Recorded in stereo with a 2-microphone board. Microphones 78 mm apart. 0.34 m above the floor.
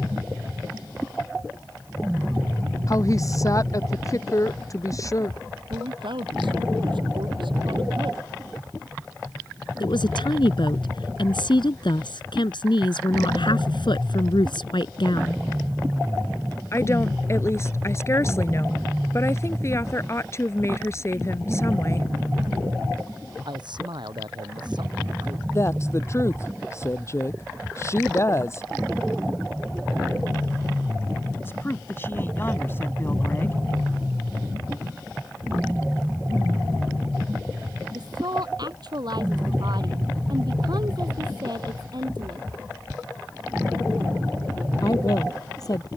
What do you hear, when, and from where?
2.9 s a woman speaking: 45° left (ahead or behind)
5.7 s a man speaking: 85° right
9.8 s a woman speaking: 75° left (ahead or behind)
16.7 s a woman speaking: 35° left (ahead or behind)
23.4 s a man speaking: 70° right (ahead or behind)
25.5 s a woman speaking: 35° left (ahead or behind)
31.4 s a man speaking: 30° left (ahead or behind)
37.9 s a woman speaking: 60° right (ahead or behind)
44.8 s a woman speaking: 50° left (ahead or behind)